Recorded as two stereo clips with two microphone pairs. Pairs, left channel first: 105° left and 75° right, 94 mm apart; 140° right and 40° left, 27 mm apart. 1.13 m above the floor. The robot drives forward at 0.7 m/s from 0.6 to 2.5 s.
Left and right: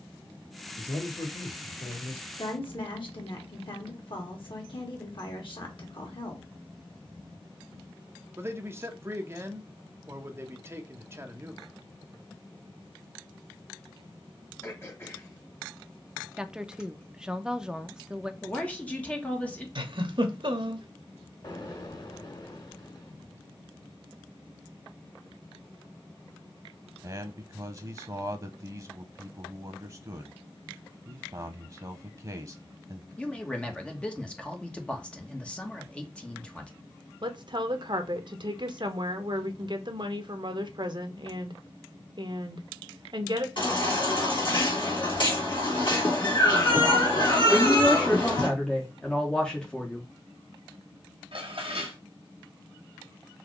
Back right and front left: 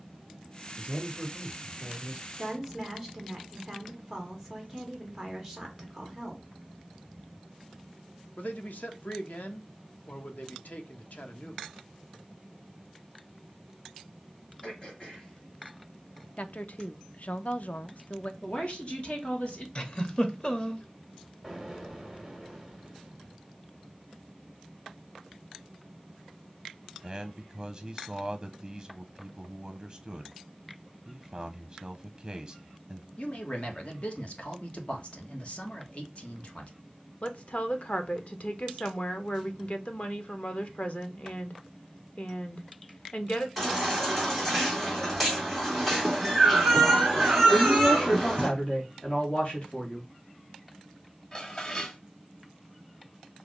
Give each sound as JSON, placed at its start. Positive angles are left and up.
{"t": 0.8, "sound": "a man speaking", "azimuth_deg": 75, "distance_m": 1.8}
{"t": 2.4, "sound": "a woman speaking", "azimuth_deg": 125, "distance_m": 1.7}
{"t": 8.4, "sound": "a man speaking", "azimuth_deg": -140, "distance_m": 0.9}
{"t": 14.6, "sound": "throat clearing", "azimuth_deg": 165, "distance_m": 1.7}
{"t": 16.4, "sound": "a woman speaking", "azimuth_deg": -160, "distance_m": 0.5}
{"t": 18.4, "sound": "a woman speaking", "azimuth_deg": 180, "distance_m": 1.5}
{"t": 19.8, "sound": "a giggle", "azimuth_deg": -95, "distance_m": 0.9}
{"t": 21.4, "sound": "an explosion", "azimuth_deg": 125, "distance_m": 1.3}
{"t": 27.0, "sound": "a man speaking", "azimuth_deg": -40, "distance_m": 0.5}
{"t": 33.2, "sound": "a man speaking", "azimuth_deg": 180, "distance_m": 1.1}
{"t": 37.2, "sound": "a woman speaking", "azimuth_deg": -110, "distance_m": 0.8}
{"t": 43.6, "sound": "a baby crying", "azimuth_deg": 135, "distance_m": 2.5}
{"t": 47.5, "sound": "a woman speaking", "azimuth_deg": -175, "distance_m": 1.2}
{"t": 51.3, "sound": "dishes clattering", "azimuth_deg": -90, "distance_m": 1.8}